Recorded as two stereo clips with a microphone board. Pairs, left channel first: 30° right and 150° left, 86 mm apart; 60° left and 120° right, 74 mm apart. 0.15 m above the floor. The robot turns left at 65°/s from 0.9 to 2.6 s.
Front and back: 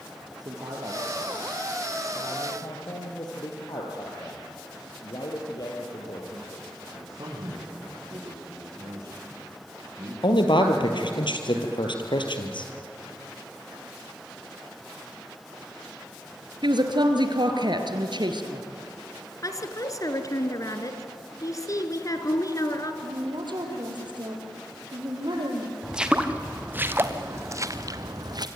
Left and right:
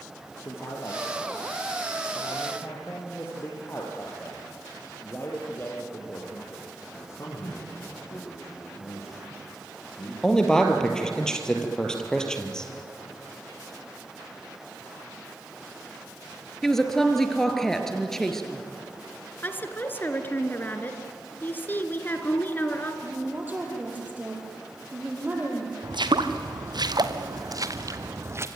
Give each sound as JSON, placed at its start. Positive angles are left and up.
{"t": 0.4, "sound": "a man speaking", "azimuth_deg": 115, "distance_m": 4.0}
{"t": 6.9, "sound": "a man speaking", "azimuth_deg": 115, "distance_m": 7.5}
{"t": 10.2, "sound": "a man speaking", "azimuth_deg": -20, "distance_m": 3.5}
{"t": 16.6, "sound": "a woman speaking", "azimuth_deg": 145, "distance_m": 2.5}
{"t": 19.4, "sound": "a woman speaking", "azimuth_deg": 5, "distance_m": 2.5}
{"t": 23.0, "sound": "a woman speaking", "azimuth_deg": 175, "distance_m": 6.0}
{"t": 25.8, "sound": "footsteps", "azimuth_deg": -130, "distance_m": 2.5}